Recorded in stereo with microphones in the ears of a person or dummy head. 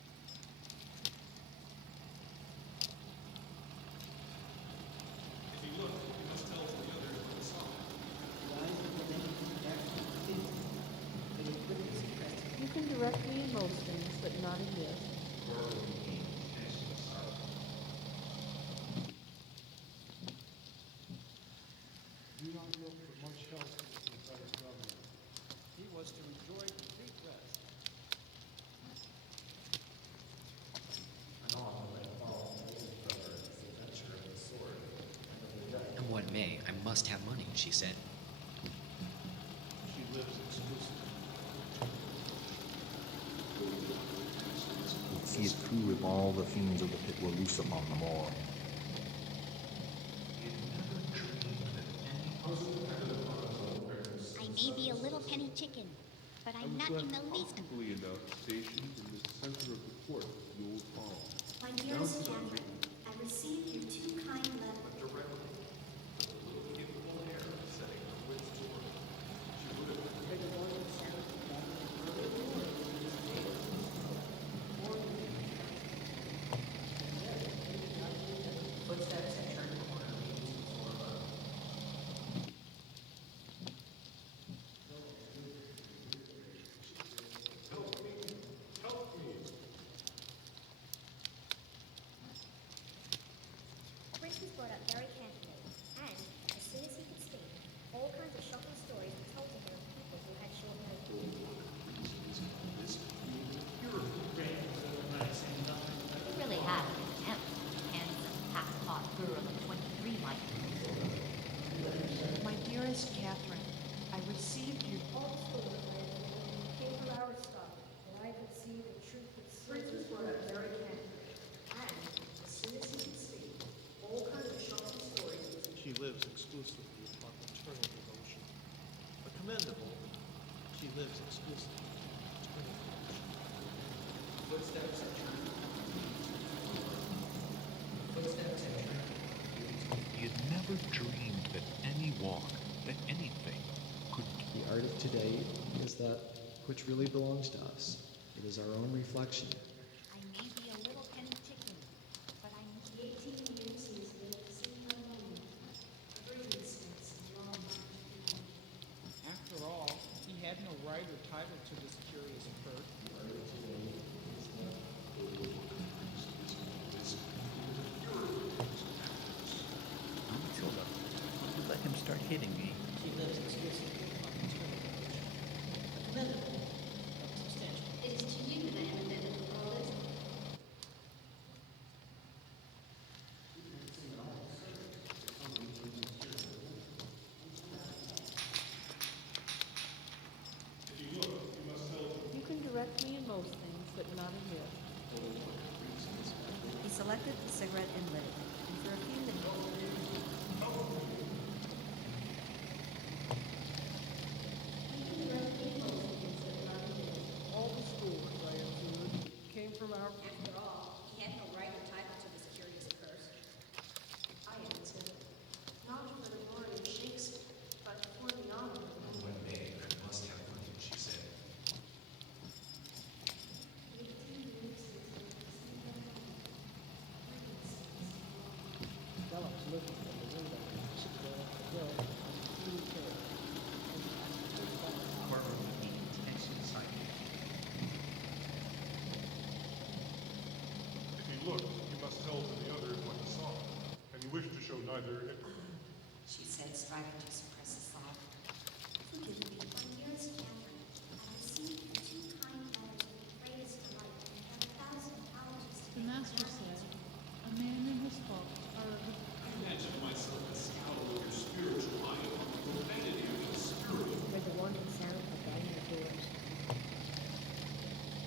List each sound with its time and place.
5.5 s a man speaking: 75° left (ahead or behind), 3.5 m
8.4 s a man speaking: 85° right, 3.5 m
12.6 s a woman speaking: 25° left (ahead or behind), 0.7 m
15.3 s a man speaking: 60° left (ahead or behind), 4 m
22.3 s a man speaking: centre (ahead or behind), 1.2 m
25.8 s a man speaking: 50° right (ahead or behind), 1.0 m
31.4 s a man speaking: 75° left (ahead or behind), 4 m
36.0 s a man speaking: 65° right (ahead or behind), 0.8 m
39.9 s a man speaking: 80° right, 3 m
43.5 s a man speaking: 80° left, 2.5 m
45.1 s a man speaking: 15° left (ahead or behind), 0.5 m
50.4 s a man speaking: 10° right (ahead or behind), 3.5 m
52.4 s a man speaking: 30° right (ahead or behind), 6.5 m
54.4 s a man speaking: 45° left (ahead or behind), 0.5 m
56.6 s a man speaking: 35° left (ahead or behind), 0.8 m
61.6 s a woman speaking: 55° right (ahead or behind), 4.5 m
64.8 s a man speaking: 80° left, 4 m
70.2 s a woman speaking: 45° left (ahead or behind), 2.5 m
72.0 s a woman speaking: 10° right (ahead or behind), 3 m
78.7 s a man speaking: 20° right (ahead or behind), 5 m
84.9 s a man speaking: 40° left (ahead or behind), 4.5 m
87.7 s a man speaking: 70° left (ahead or behind), 4 m
94.2 s a man speaking: 35° right (ahead or behind), 1.0 m
101.1 s a man speaking: 75° right (ahead or behind), 3 m
104.1 s a woman speaking: 80° left, 3.5 m
106.2 s a woman speaking: 5° left (ahead or behind), 1.6 m
110.5 s a man speaking: 30° right (ahead or behind), 6.5 m
112.4 s a woman speaking: 5° left (ahead or behind), 1.1 m
115.1 s a woman speaking: 55° right (ahead or behind), 2 m
119.7 s a man speaking: 10° right (ahead or behind), 5 m
125.8 s a man speaking: 15° left (ahead or behind), 0.8 m
130.7 s a man speaking: 55° left (ahead or behind), 0.7 m
134.3 s a man speaking: 35° left (ahead or behind), 2.5 m
138.0 s a man speaking: 60° left (ahead or behind), 3.5 m
140.2 s a man speaking: 5° left (ahead or behind), 0.5 m
144.5 s a man speaking: 75° left (ahead or behind), 0.7 m
150.1 s a man speaking: 55° left (ahead or behind), 1.0 m
152.9 s a woman speaking: 45° left (ahead or behind), 4.5 m
159.2 s a woman speaking: 30° right (ahead or behind), 0.6 m
163.0 s a man speaking: 70° left (ahead or behind), 7 m
165.2 s a man speaking: 85° left, 5 m
170.3 s a man speaking: 45° left (ahead or behind), 0.6 m
173.0 s a man speaking: 75° right (ahead or behind), 3.5 m
178.0 s a woman speaking: 70° left (ahead or behind), 4.5 m
183.5 s a man speaking: 15° left (ahead or behind), 3.5 m
188.4 s a gunshot: 60° right (ahead or behind), 0.6 m
190.9 s a man speaking: 30° right (ahead or behind), 7 m
192.3 s a woman speaking: 25° left (ahead or behind), 0.7 m
195.1 s a man speaking: 55° left (ahead or behind), 3 m
196.8 s a woman speaking: 45° right (ahead or behind), 0.7 m
199.4 s a man speaking: 75° left (ahead or behind), 4.5 m
204.9 s a woman speaking: 35° left (ahead or behind), 7 m
207.5 s a woman speaking: 50° left (ahead or behind), 0.9 m
210.2 s a woman speaking: 65° right (ahead or behind), 3.5 m
214.5 s a woman speaking: 80° right, 3.5 m
219.0 s a man speaking: 75° left (ahead or behind), 5.5 m
223.9 s a woman speaking: 50° right (ahead or behind), 3.5 m
229.3 s a man speaking: 20° right (ahead or behind), 1.1 m
235.2 s a man speaking: 75° right (ahead or behind), 1.1 m
241.2 s a man speaking: 15° right (ahead or behind), 1.4 m
245.4 s a woman speaking: 85° right, 3.5 m
249.7 s a woman speaking: 85° left, 6 m
255.9 s a woman speaking: 55° right (ahead or behind), 0.7 m
259.4 s a man speaking: 65° left (ahead or behind), 3 m
264.3 s a woman speaking: 40° left (ahead or behind), 0.8 m